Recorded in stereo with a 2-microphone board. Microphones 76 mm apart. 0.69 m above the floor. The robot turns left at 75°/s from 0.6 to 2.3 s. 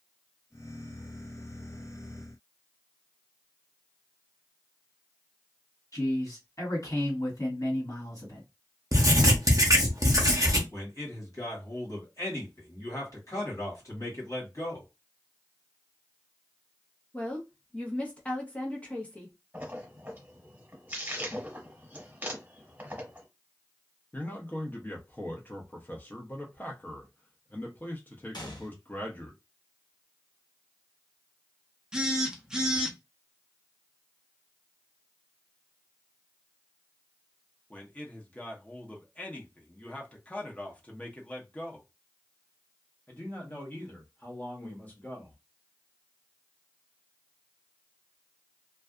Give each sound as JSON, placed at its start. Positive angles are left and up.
{"t": 5.9, "sound": "a man speaking", "side_deg": 45, "distance_m": 1.7}
{"t": 8.9, "sound": "writing", "side_deg": -45, "distance_m": 0.8}
{"t": 10.7, "sound": "a man speaking", "side_deg": 45, "distance_m": 1.6}
{"t": 17.1, "sound": "a woman speaking", "side_deg": 20, "distance_m": 0.7}
{"t": 19.5, "sound": "a splash", "side_deg": -25, "distance_m": 1.1}
{"t": 24.1, "sound": "a man speaking", "side_deg": 25, "distance_m": 0.7}
{"t": 28.3, "sound": "a gunshot", "side_deg": 65, "distance_m": 0.6}
{"t": 31.9, "sound": "a phone buzzing", "side_deg": -10, "distance_m": 0.7}
{"t": 37.7, "sound": "a man speaking", "side_deg": 20, "distance_m": 0.8}
{"t": 43.1, "sound": "a man speaking", "side_deg": 20, "distance_m": 1.0}